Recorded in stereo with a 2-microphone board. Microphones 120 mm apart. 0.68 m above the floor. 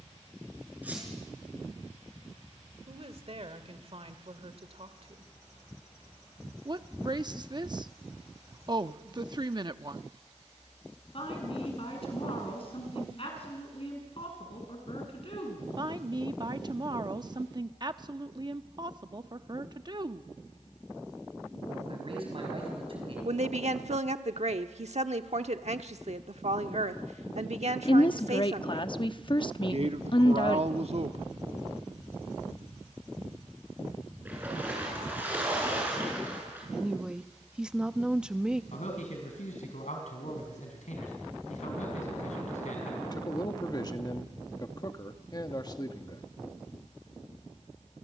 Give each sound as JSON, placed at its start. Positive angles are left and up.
{"t": 0.8, "sound": "a squeak", "side_deg": -10, "distance_m": 7.0}
{"t": 2.9, "sound": "a woman speaking", "side_deg": -55, "distance_m": 2.0}
{"t": 6.7, "sound": "a woman speaking", "side_deg": -35, "distance_m": 0.8}
{"t": 11.1, "sound": "a woman speaking", "side_deg": 50, "distance_m": 7.0}
{"t": 15.8, "sound": "a woman speaking", "side_deg": -35, "distance_m": 0.9}
{"t": 21.9, "sound": "a man speaking", "side_deg": -50, "distance_m": 6.0}
{"t": 23.2, "sound": "a woman speaking", "side_deg": -65, "distance_m": 1.2}
{"t": 27.9, "sound": "a woman speaking", "side_deg": 45, "distance_m": 0.7}
{"t": 29.6, "sound": "a man speaking", "side_deg": -55, "distance_m": 1.2}
{"t": 34.2, "sound": "a splash", "side_deg": -15, "distance_m": 8.5}
{"t": 36.7, "sound": "a woman speaking", "side_deg": -5, "distance_m": 0.6}
{"t": 38.7, "sound": "a man speaking", "side_deg": 80, "distance_m": 5.0}
{"t": 43.0, "sound": "a man speaking", "side_deg": 35, "distance_m": 1.3}